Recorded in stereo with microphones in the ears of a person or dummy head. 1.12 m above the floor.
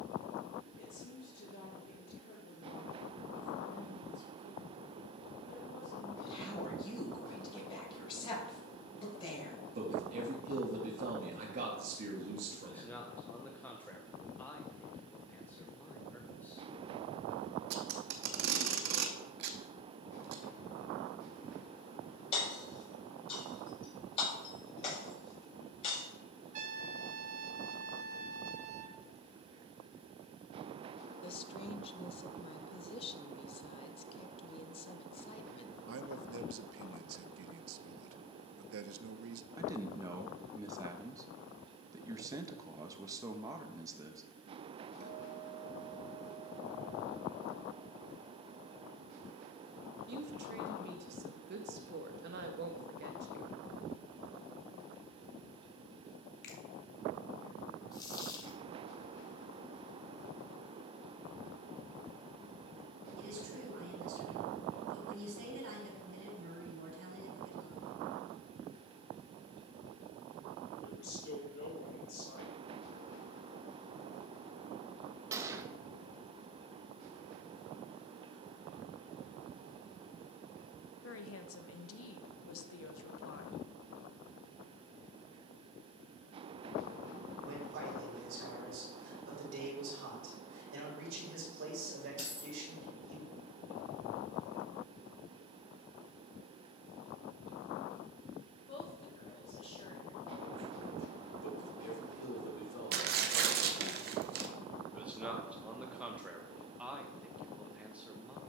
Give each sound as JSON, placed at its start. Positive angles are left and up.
{"t": 0.8, "sound": "a woman speaking", "side_deg": 65, "distance_m": 2.5}
{"t": 6.2, "sound": "a woman speaking", "side_deg": 25, "distance_m": 3.5}
{"t": 9.8, "sound": "a man speaking", "side_deg": -55, "distance_m": 1.8}
{"t": 12.6, "sound": "a man speaking", "side_deg": 15, "distance_m": 0.7}
{"t": 17.7, "sound": "tape being pulled", "side_deg": -60, "distance_m": 1.0}
{"t": 22.3, "sound": "hammering", "side_deg": 30, "distance_m": 4.5}
{"t": 26.5, "sound": "a trumpet", "side_deg": -50, "distance_m": 0.9}
{"t": 31.2, "sound": "a woman speaking", "side_deg": 25, "distance_m": 0.9}
{"t": 35.8, "sound": "a man speaking", "side_deg": -65, "distance_m": 0.7}
{"t": 39.5, "sound": "a man speaking", "side_deg": -25, "distance_m": 1.0}
{"t": 45.0, "sound": "a guitar", "side_deg": -40, "distance_m": 1.0}
{"t": 50.1, "sound": "a woman speaking", "side_deg": -50, "distance_m": 1.1}
{"t": 56.4, "sound": "a finger snap", "side_deg": 55, "distance_m": 2.0}
{"t": 57.9, "sound": "a dropped coin", "side_deg": 20, "distance_m": 1.4}
{"t": 63.2, "sound": "a woman speaking", "side_deg": -80, "distance_m": 3.5}
{"t": 70.8, "sound": "a man speaking", "side_deg": 70, "distance_m": 3.0}
{"t": 75.3, "sound": "a gunshot", "side_deg": -25, "distance_m": 0.6}
{"t": 81.0, "sound": "a woman speaking", "side_deg": 70, "distance_m": 0.8}
{"t": 87.4, "sound": "a man speaking", "side_deg": -65, "distance_m": 4.5}
{"t": 92.2, "sound": "a dropped coin", "side_deg": 60, "distance_m": 5.0}
{"t": 98.7, "sound": "a woman speaking", "side_deg": 40, "distance_m": 2.0}
{"t": 101.4, "sound": "a man speaking", "side_deg": 90, "distance_m": 2.5}
{"t": 102.9, "sound": "tearing paper", "side_deg": -45, "distance_m": 1.0}
{"t": 104.9, "sound": "a man speaking", "side_deg": 0, "distance_m": 1.1}